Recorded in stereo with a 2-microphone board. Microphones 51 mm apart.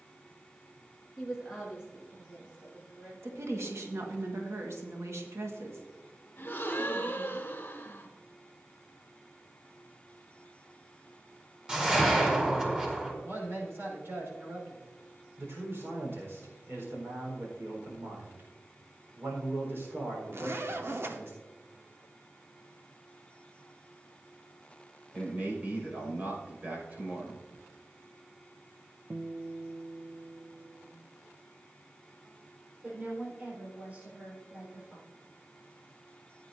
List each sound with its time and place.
1.2 s a woman speaking: centre (ahead or behind), 1.9 m; by 3.1 s 35° right (ahead or behind), 3.5 m
3.2 s a woman speaking: 70° right (ahead or behind), 1.6 m
6.4 s a gasp: 45° left (ahead or behind), 2.5 m
11.7 s a whoosh: 20° right (ahead or behind), 2.5 m
13.2 s a man speaking: 50° right (ahead or behind), 5.5 m
15.4 s a man speaking: 50° right (ahead or behind), 4 m
20.3 s a zipper: 55° right (ahead or behind), 1.0 m
25.1 s a man speaking: 35° right (ahead or behind), 5.5 m
29.1 s a guitar: 50° right (ahead or behind), 0.5 m
32.8 s a woman speaking: 30° right (ahead or behind), 4.5 m